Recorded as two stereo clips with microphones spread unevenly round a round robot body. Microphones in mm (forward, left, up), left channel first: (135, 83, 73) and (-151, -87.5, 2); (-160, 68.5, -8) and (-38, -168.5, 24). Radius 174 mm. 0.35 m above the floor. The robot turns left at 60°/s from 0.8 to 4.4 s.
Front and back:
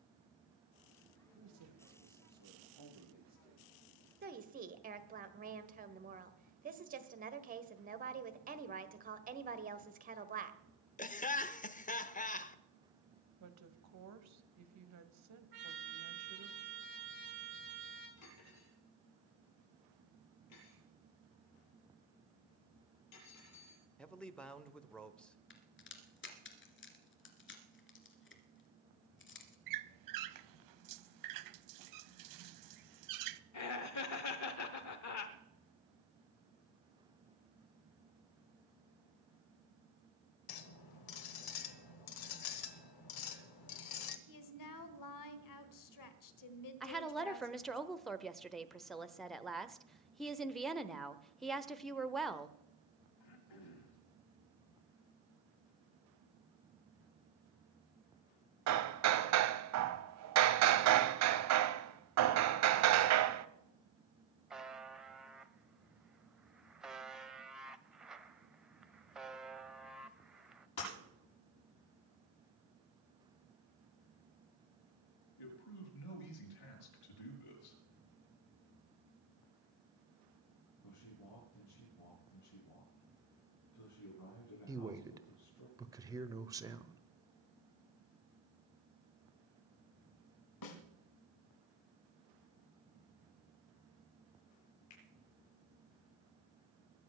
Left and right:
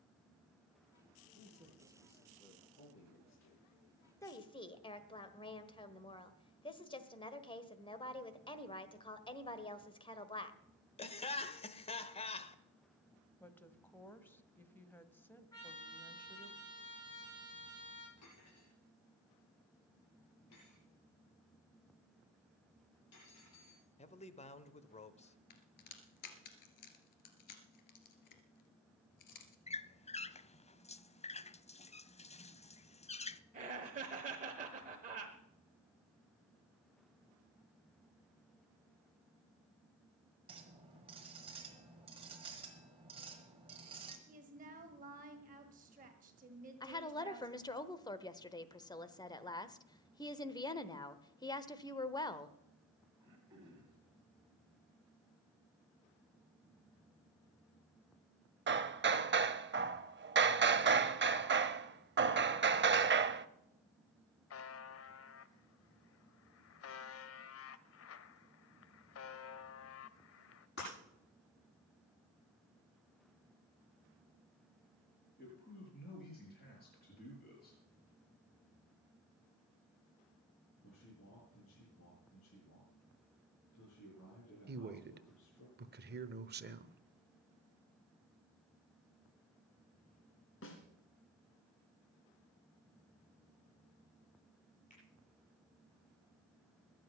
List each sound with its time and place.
1.3 s a man speaking: 105° right, 9 m; by 3.6 s 120° left, 9 m
4.2 s a woman speaking: 175° right, 1.5 m; by 10.6 s 175° left, 1.5 m
11.0 s laughter: 100° left, 0.9 m
13.4 s a woman speaking: 165° right, 1.6 m
15.5 s a trumpet: 165° right, 9.5 m
18.2 s cutlery clinking: 75° left, 7 m
24.0 s a man speaking: 135° left, 1.0 m
25.5 s a crack: 90° left, 2 m
29.7 s a squeak: 175° right, 0.8 m
33.5 s laughter: straight ahead, 1.1 m
40.5 s a clink: 15° left, 1.3 m
44.3 s a woman speaking: 5° left, 1.7 m
46.8 s a woman speaking: 150° left, 0.9 m
53.2 s throat clearing: 15° left, 2.5 m
58.7 s hammering: 115° right, 0.9 m
64.5 s a buzzer: 130° left, 0.8 m
70.8 s breaking glass: 55° left, 9 m
75.4 s a man speaking: 55° left, 6 m
80.8 s a man speaking: 70° left, 5.5 m
84.7 s a man speaking: 95° right, 1.0 m
90.6 s a snare drum: 60° left, 2 m
94.9 s a finger snap: 50° left, 7.5 m